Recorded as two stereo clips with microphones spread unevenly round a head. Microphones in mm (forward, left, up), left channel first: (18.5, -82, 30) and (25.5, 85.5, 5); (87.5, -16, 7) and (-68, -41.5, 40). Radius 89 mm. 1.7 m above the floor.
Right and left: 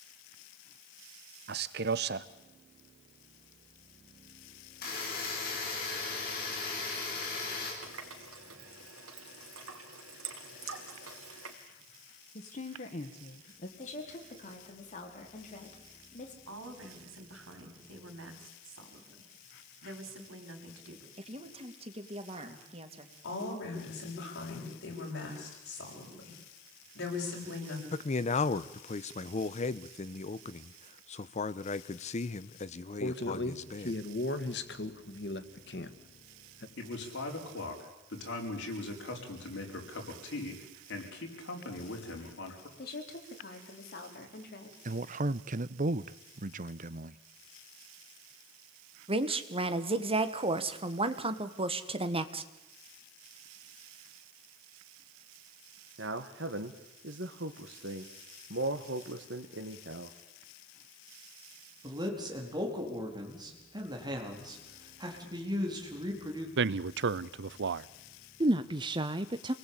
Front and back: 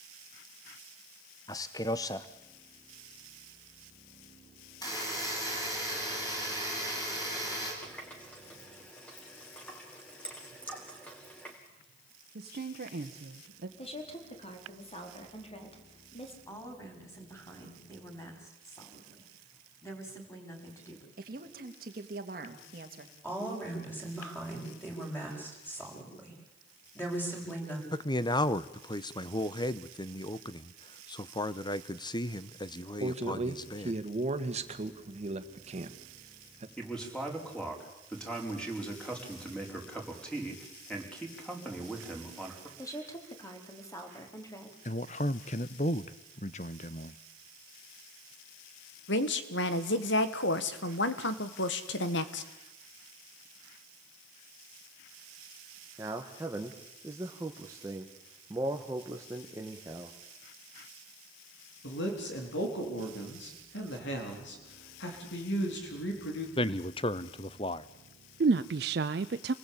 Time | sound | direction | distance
1.5 | a man speaking | 85° left | 0.8 m
4.8 | a buzzer | 60° right | 9 m
7.8 | a running tap | 95° left | 3 m
12.3 | a woman speaking | 140° right | 1.5 m
13.8 | a woman speaking | 45° right | 4.5 m
16.5 | a woman speaking | 85° left | 4.5 m
21.2 | a woman speaking | 150° left | 2.5 m
23.2 | a woman speaking | 70° right | 8.5 m
27.9 | a man speaking | 60° right | 0.9 m
33.0 | a man speaking | 125° right | 1.9 m
36.8 | a man speaking | 75° right | 5 m
42.8 | a woman speaking | 60° right | 4.5 m
44.9 | a man speaking | 60° left | 0.7 m
49.1 | a woman speaking | 30° left | 1.7 m
56.0 | a man speaking | 115° left | 1.4 m
61.8 | a man speaking | 20° left | 4 m
66.6 | a man speaking | 70° left | 0.7 m
68.4 | a woman speaking | 155° left | 0.6 m